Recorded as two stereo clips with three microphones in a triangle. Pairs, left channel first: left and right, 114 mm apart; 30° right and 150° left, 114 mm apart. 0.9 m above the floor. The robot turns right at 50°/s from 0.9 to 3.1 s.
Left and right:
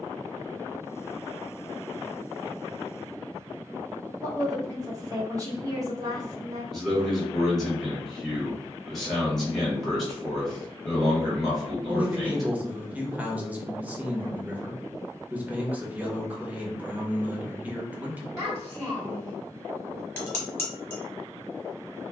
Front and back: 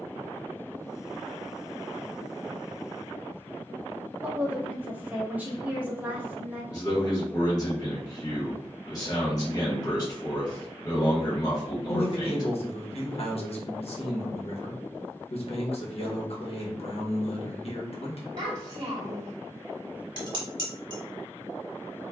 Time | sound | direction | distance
4.2 | a woman speaking | 140° right | 0.9 m
6.7 | a man speaking | straight ahead | 1.2 m
11.9 | a man speaking | 15° right | 0.8 m
18.4 | a child speaking | 175° right | 1.0 m
20.2 | dishes clattering | 20° left | 1.3 m